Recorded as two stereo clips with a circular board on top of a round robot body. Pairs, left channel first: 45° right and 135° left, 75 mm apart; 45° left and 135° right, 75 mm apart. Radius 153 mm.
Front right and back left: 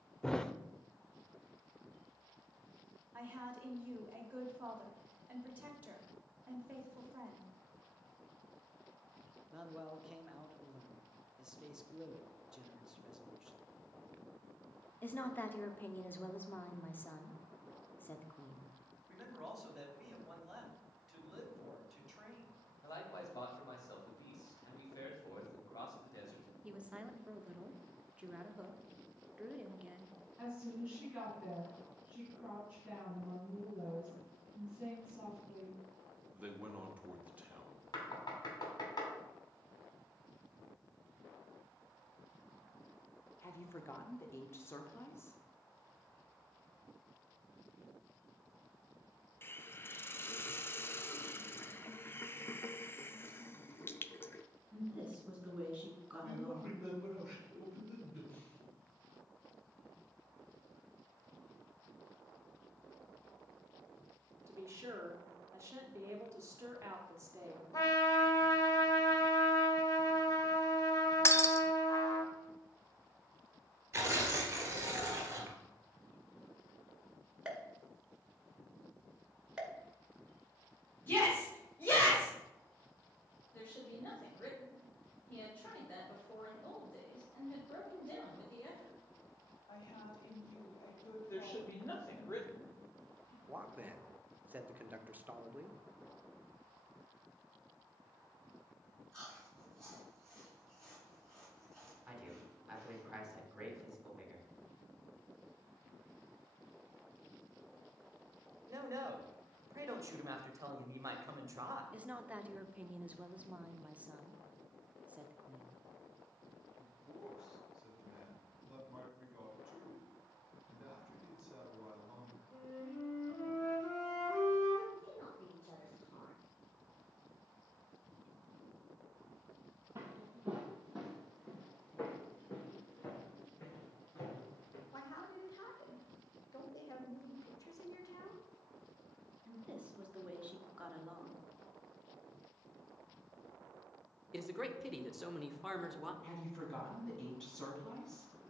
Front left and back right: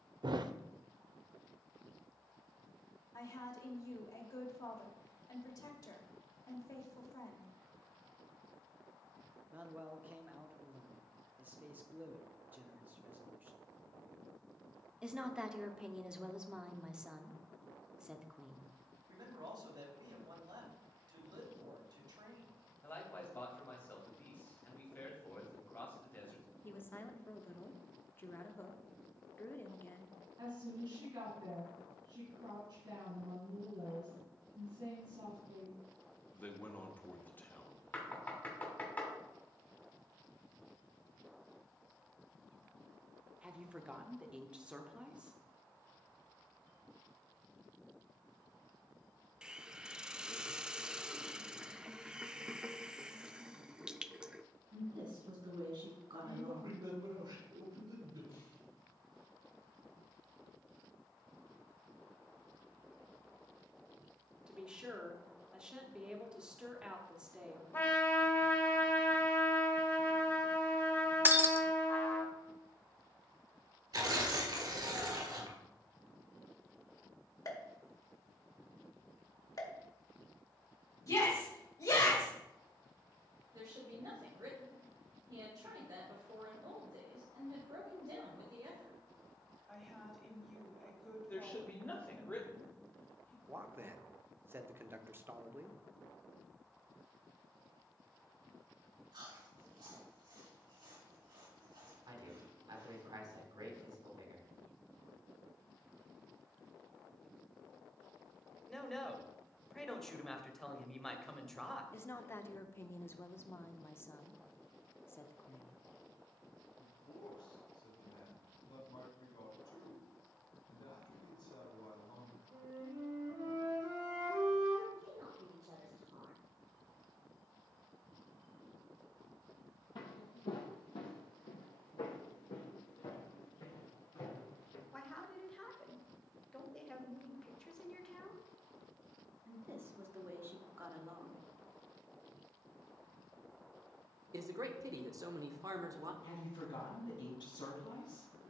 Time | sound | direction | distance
0.2 | a thud | 125° right | 0.6 m
3.1 | a woman speaking | 70° left | 1.7 m
9.5 | a man speaking | 160° right | 1.0 m
15.0 | a woman speaking | 65° right | 1.2 m
19.1 | a man speaking | 140° right | 3 m
22.8 | a man speaking | 15° right | 3 m
26.6 | a woman speaking | 75° left | 1.2 m
30.4 | a woman speaking | 145° right | 4.5 m
36.3 | a man speaking | 85° left | 1.5 m
37.9 | knocking | 20° right | 2.5 m
43.4 | a woman speaking | 65° right | 1.1 m
49.4 | a hiss | 65° right | 0.7 m
54.7 | a woman speaking | 145° right | 5 m
56.2 | a man speaking | 130° right | 5 m
58.3 | a snare drum | 20° left | 4 m
64.5 | a woman speaking | 155° left | 1.4 m
67.7 | a trumpet | 10° right | 2 m
71.2 | breaking glass | 80° right | 0.9 m
73.9 | tearing paper | 170° right | 1.6 m
77.5 | a pop | 60° left | 2.0 m
81.1 | a shout | 10° left | 3 m
83.5 | a woman speaking | 110° right | 2.5 m
89.7 | a woman speaking | 45° right | 3 m
91.3 | a woman speaking | 10° right | 1.5 m
93.5 | a man speaking | 175° right | 1.0 m
99.1 | chewing | 130° right | 5 m
102.1 | a man speaking | 145° right | 3.5 m
108.7 | a man speaking | 130° left | 1.6 m
111.9 | a woman speaking | 80° left | 1.0 m
116.8 | a man speaking | 55° left | 3 m
122.5 | a flute | 120° right | 4 m
124.9 | a woman speaking | 100° right | 1.5 m
129.9 | footsteps | 75° left | 1.1 m
134.9 | a woman speaking | 30° right | 2.0 m
139.4 | a woman speaking | 165° right | 1.8 m
144.3 | a man speaking | 140° right | 1.2 m
146.2 | a woman speaking | 35° left | 3.5 m